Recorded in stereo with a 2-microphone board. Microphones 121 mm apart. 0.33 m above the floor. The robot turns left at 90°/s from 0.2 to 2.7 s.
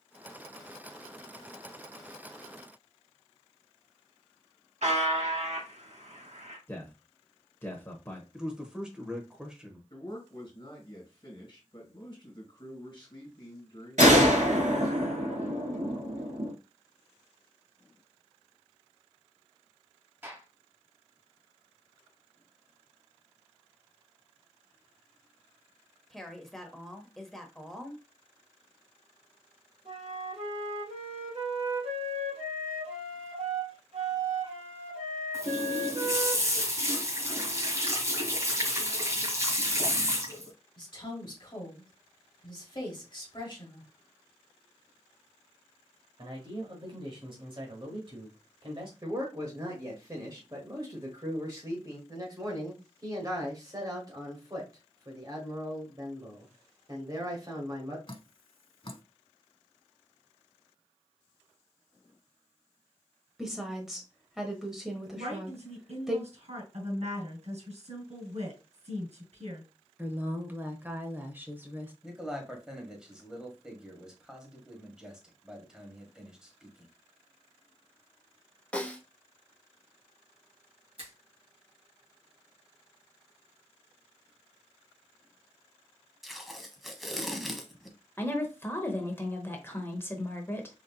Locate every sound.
4.8 s a buzzer: 70° right (ahead or behind), 1.1 m
6.7 s a man speaking: 20° left (ahead or behind), 0.9 m
8.3 s a man speaking: 5° right (ahead or behind), 1.0 m
9.9 s a man speaking: 40° left (ahead or behind), 1.9 m
14.0 s a gunshot: 85° right, 1.8 m
20.2 s a gunshot: 15° right (ahead or behind), 1.3 m
26.1 s a woman speaking: centre (ahead or behind), 0.9 m
29.9 s a flute: 60° right (ahead or behind), 2.5 m
35.3 s a running tap: 25° right (ahead or behind), 1.9 m
40.8 s a woman speaking: 40° left (ahead or behind), 1.7 m
46.2 s a man speaking: 40° right (ahead or behind), 1.3 m
49.0 s a man speaking: 30° right (ahead or behind), 1.0 m
52.1 s a man speaking: 30° right (ahead or behind), 1.6 m
58.1 s dripping: 45° left (ahead or behind), 0.6 m
63.4 s a woman speaking: centre (ahead or behind), 1.2 m
65.2 s a woman speaking: 60° right (ahead or behind), 3 m
70.0 s a woman speaking: 15° right (ahead or behind), 0.9 m
72.0 s a man speaking: 5° right (ahead or behind), 1.3 m
78.7 s a snare drum: 10° left (ahead or behind), 1.0 m
81.0 s a finger snap: 55° right (ahead or behind), 1.9 m
86.2 s tape being pulled: centre (ahead or behind), 0.7 m
88.2 s a woman speaking: 20° left (ahead or behind), 0.9 m